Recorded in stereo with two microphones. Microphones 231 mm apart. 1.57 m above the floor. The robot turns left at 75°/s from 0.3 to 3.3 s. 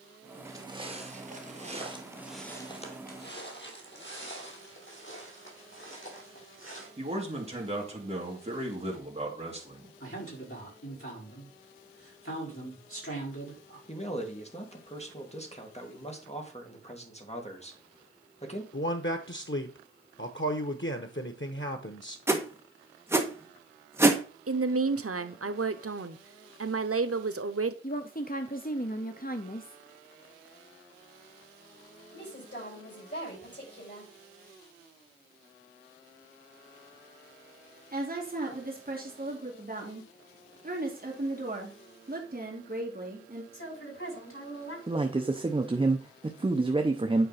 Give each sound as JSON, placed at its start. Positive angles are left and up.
{"t": 0.5, "sound": "footsteps", "side_deg": -10, "distance_m": 1.6}
{"t": 7.0, "sound": "a man speaking", "side_deg": -25, "distance_m": 2.5}
{"t": 10.0, "sound": "a man speaking", "side_deg": 65, "distance_m": 5.0}
{"t": 13.9, "sound": "a man speaking", "side_deg": 30, "distance_m": 2.0}
{"t": 18.7, "sound": "a man speaking", "side_deg": 55, "distance_m": 0.8}
{"t": 22.3, "sound": "a whoosh", "side_deg": -10, "distance_m": 1.3}
{"t": 24.5, "sound": "a woman speaking", "side_deg": -80, "distance_m": 0.8}
{"t": 27.8, "sound": "a woman speaking", "side_deg": 40, "distance_m": 0.6}
{"t": 32.1, "sound": "a woman speaking", "side_deg": 55, "distance_m": 6.0}
{"t": 37.9, "sound": "a woman speaking", "side_deg": -40, "distance_m": 1.9}
{"t": 43.5, "sound": "a woman speaking", "side_deg": 65, "distance_m": 7.5}
{"t": 44.9, "sound": "a man speaking", "side_deg": -25, "distance_m": 0.8}